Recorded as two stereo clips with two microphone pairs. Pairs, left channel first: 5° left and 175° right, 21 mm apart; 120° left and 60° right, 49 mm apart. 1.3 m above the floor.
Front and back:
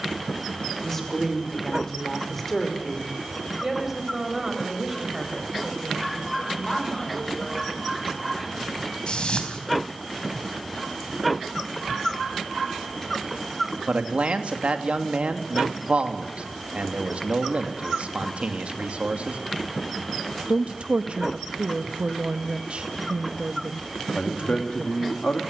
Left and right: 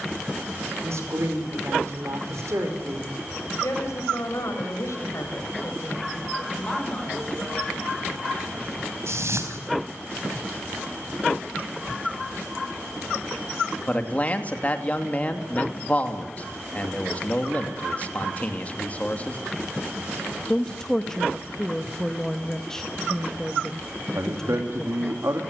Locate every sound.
0.8 s a woman speaking: 80° right, 5 m
3.6 s a woman speaking: 105° left, 6 m
6.5 s a woman speaking: 65° left, 5 m
9.1 s a whoosh: 40° right, 4 m
13.9 s a man speaking: straight behind, 2.5 m
20.5 s a woman speaking: 160° right, 1.3 m
24.1 s a man speaking: 40° right, 2.5 m